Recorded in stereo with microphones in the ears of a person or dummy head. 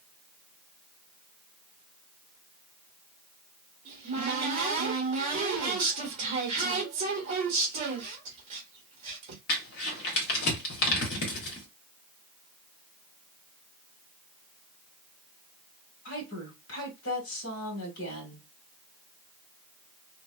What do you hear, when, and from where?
3.9 s a cupboard door: 40° right (ahead or behind), 1.3 m
9.5 s crumpling: 65° left (ahead or behind), 1.0 m
16.1 s a woman speaking: 85° left, 1.5 m